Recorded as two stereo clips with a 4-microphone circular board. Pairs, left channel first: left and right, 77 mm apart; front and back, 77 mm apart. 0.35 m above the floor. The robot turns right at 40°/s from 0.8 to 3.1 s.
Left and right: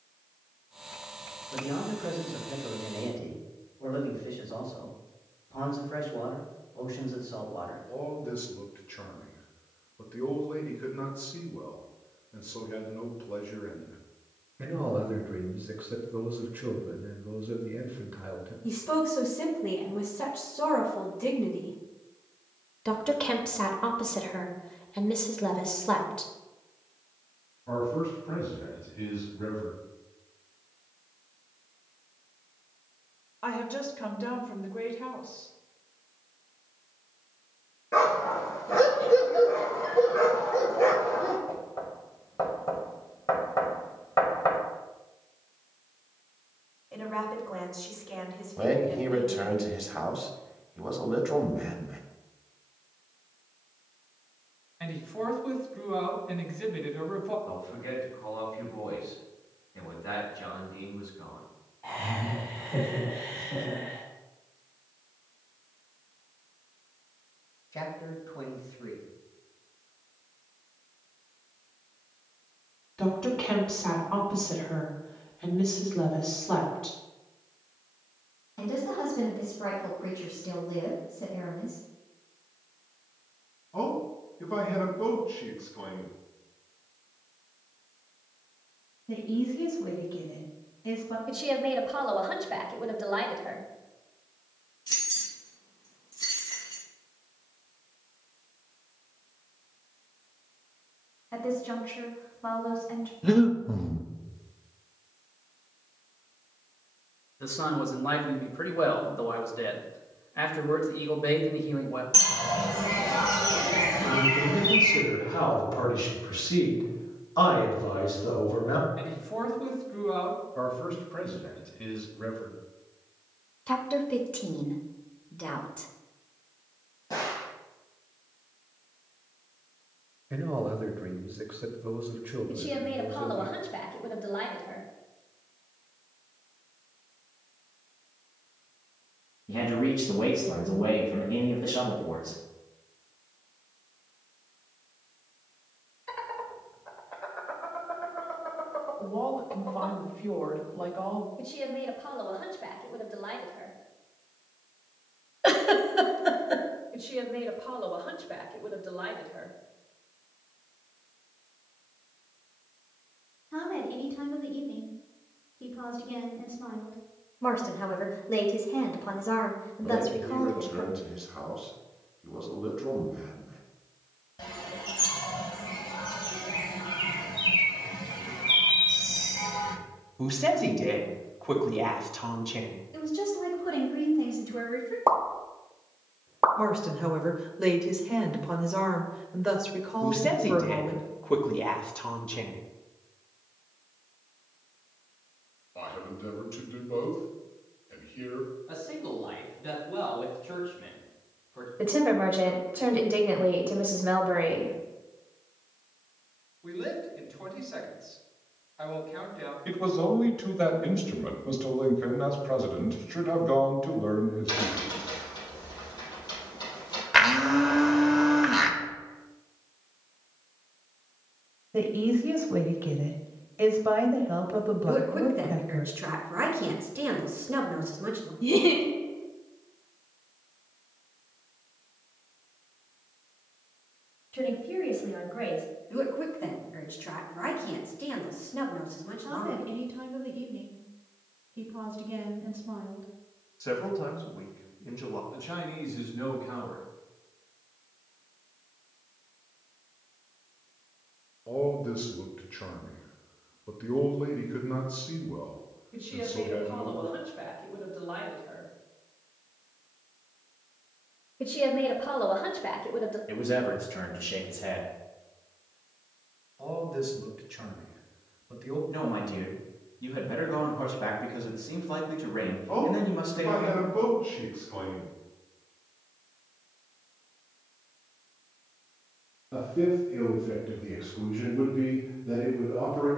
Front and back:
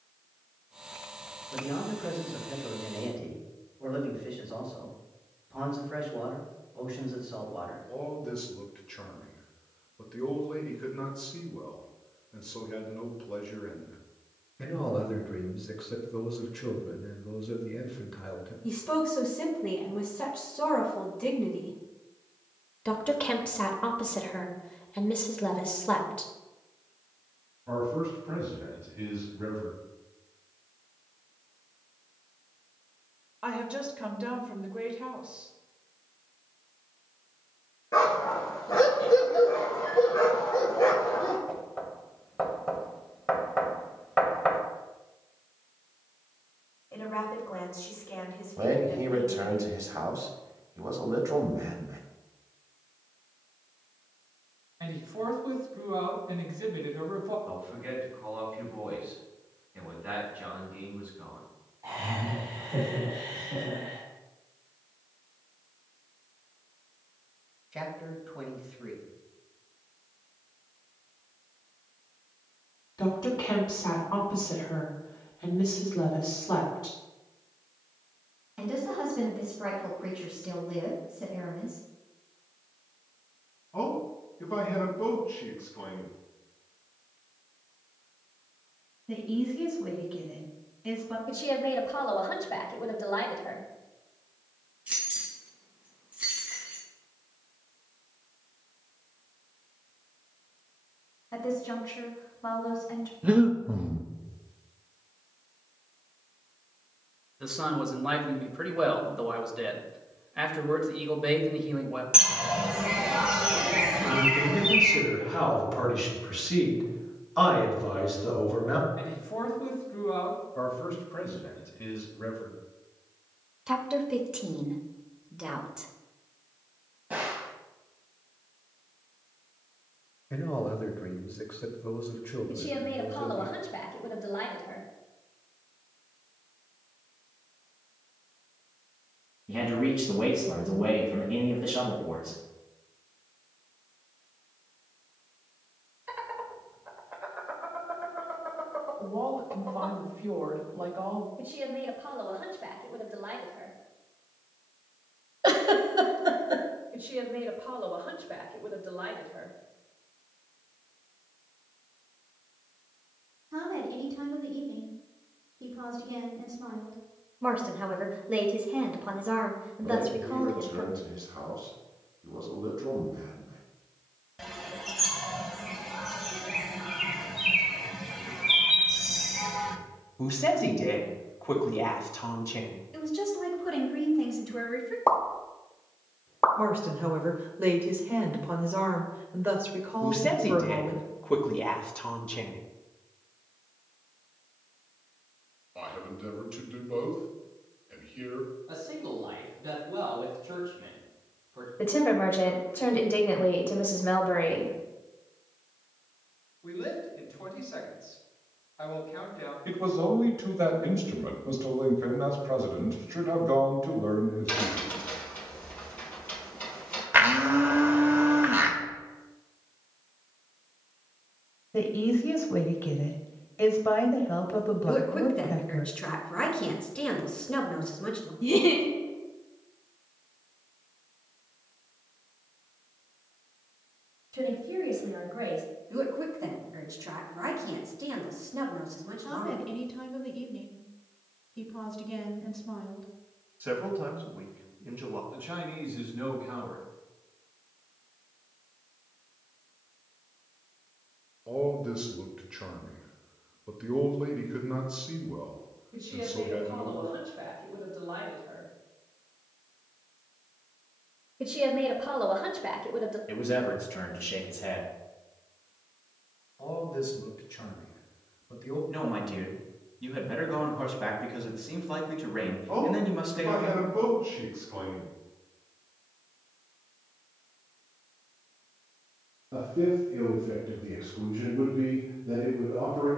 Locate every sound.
1.5 s a man speaking: 45° left, 3 m; by 7.8 s 105° left, 3 m
7.9 s a man speaking: 70° left, 1.1 m
14.6 s a man speaking: 80° right, 1.5 m
18.6 s a woman speaking: 65° left, 1.3 m
22.9 s a woman speaking: 35° left, 0.9 m
27.7 s a man speaking: 135° left, 3 m
33.4 s a woman speaking: 125° left, 1.1 m
37.9 s a dog barking: 35° left, 1.5 m
41.5 s knocking: 75° left, 1.1 m
46.9 s a woman speaking: 5° left, 1.7 m
48.6 s a man speaking: straight behind, 1.8 m
54.8 s a man speaking: 175° left, 1.9 m
57.5 s a man speaking: 115° left, 3.5 m
61.8 s laughter: 155° left, 3 m
67.7 s a man speaking: 95° left, 1.9 m
73.0 s a woman speaking: 15° left, 2 m
78.6 s a woman speaking: 105° left, 2 m
83.7 s a man speaking: 55° left, 2 m
89.1 s a woman speaking: 100° left, 2.5 m
91.3 s a woman speaking: 10° right, 1.3 m
94.9 s keys jangling: 110° left, 2.5 m
101.3 s a woman speaking: 30° left, 2.5 m
103.2 s breathing: 175° left, 0.6 m
107.4 s a man speaking: 100° left, 1.2 m
112.1 s a bird: 100° left, 1.4 m
114.0 s a man speaking: 85° left, 3.5 m
119.0 s a man speaking: 10° left, 1.8 m
120.5 s a man speaking: 20° left, 1.3 m
123.7 s a woman speaking: 120° left, 0.9 m
127.1 s a gunshot: 115° left, 1.7 m
130.3 s a man speaking: 45° right, 1.1 m
132.5 s a woman speaking: 25° left, 2.0 m
139.5 s a man speaking: 105° left, 2.5 m
146.1 s laughter: 140° left, 0.9 m
149.0 s a woman speaking: 155° left, 1.8 m
151.4 s a woman speaking: 155° left, 1.1 m
155.4 s a giggle: 175° right, 0.9 m
156.9 s a woman speaking: 165° right, 1.5 m
163.5 s a woman speaking: 150° left, 3 m
167.4 s a woman speaking: 120° left, 1.1 m
169.8 s a man speaking: straight behind, 3 m
174.4 s a bird: 90° left, 1.0 m
180.2 s a woman speaking: 5° left, 1.3 m
182.9 s a woman speaking: 85° left, 2.5 m
185.1 s a pop: 50° right, 0.9 m
186.6 s a woman speaking: 165° right, 1.2 m
190.0 s a woman speaking: 45° left, 0.8 m
195.8 s a man speaking: 105° left, 1.8 m
198.7 s a man speaking: 160° left, 1.9 m
201.8 s a woman speaking: 45° right, 1.2 m
206.6 s a woman speaking: 5° left, 2 m
209.7 s a man speaking: 175° left, 1.9 m
214.5 s a crack: 70° left, 3 m
217.1 s a blender: 175° right, 0.7 m
221.7 s a woman speaking: 45° right, 1.2 m
224.9 s a woman speaking: 65° right, 1.5 m
228.4 s a giggle: 50° left, 1.8 m
234.3 s a woman speaking: 155° left, 3 m
235.9 s a woman speaking: 150° left, 2 m
239.2 s a woman speaking: 85° right, 1.2 m
243.6 s a man speaking: 120° left, 1.8 m
245.3 s a man speaking: 120° left, 2.5 m
251.5 s a man speaking: 120° left, 0.8 m
255.9 s a woman speaking: 165° left, 2.5 m
261.4 s a woman speaking: 120° left, 0.8 m
263.3 s a man speaking: 50° left, 1.5 m
266.6 s a man speaking: 10° right, 2 m
268.9 s a man speaking: 90° left, 2 m
272.7 s a man speaking: 150° left, 2 m
279.5 s a man speaking: straight behind, 3.5 m